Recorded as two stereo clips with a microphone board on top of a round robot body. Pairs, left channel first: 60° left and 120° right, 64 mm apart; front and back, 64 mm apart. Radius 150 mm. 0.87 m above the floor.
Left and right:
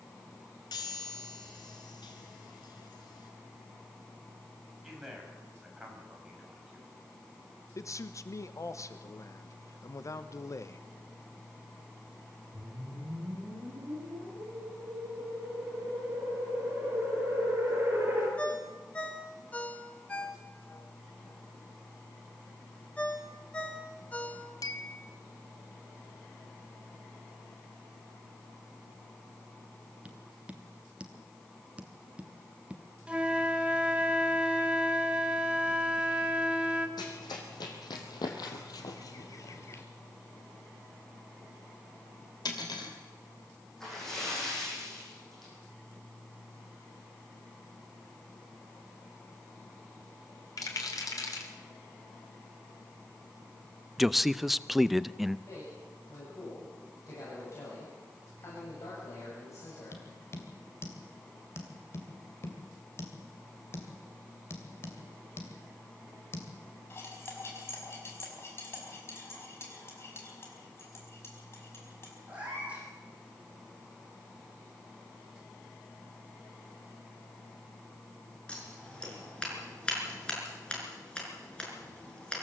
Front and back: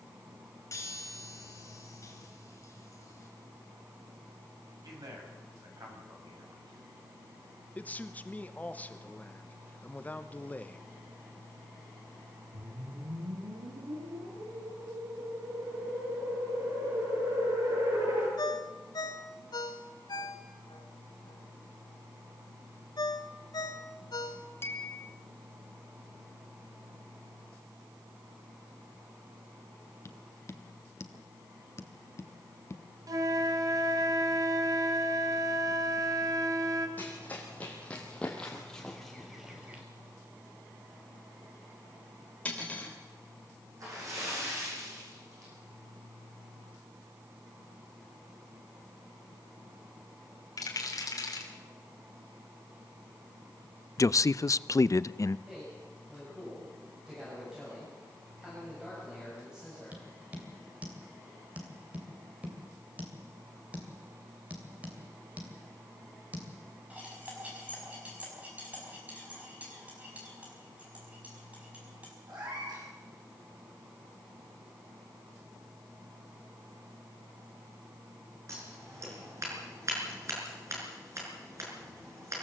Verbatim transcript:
In there, I found it on the It suits me also to land, and without delay. Josephus pleaded in Fate, when cool, together with jelly, having the dark layer in the center.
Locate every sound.
0.7 s a chime: 45° left, 2 m
4.8 s a man speaking: 155° left, 6.5 m
7.8 s a man speaking: 60° left, 1.2 m
12.5 s a whoosh: 175° right, 7 m
18.4 s a ringtone: 10° right, 1.5 m
24.6 s a bell: 45° left, 1.6 m
30.1 s tapping: 45° right, 0.7 m
33.1 s a flute: 170° left, 2 m
37.0 s running footsteps: 70° left, 3.5 m; by 39.8 s 110° left, 1.3 m
42.5 s cutlery clinking: 70° left, 3 m
43.8 s a splash: 145° left, 10 m
50.6 s a rattle: 30° left, 3 m
54.0 s a man speaking: 30° right, 0.6 m
55.5 s a man speaking: 100° left, 7 m
59.9 s tapping: 110° left, 2.5 m
66.9 s cutlery clinking: 110° left, 5 m
72.3 s a cat meowing: 170° left, 9 m
78.5 s scissors: 135° left, 5.5 m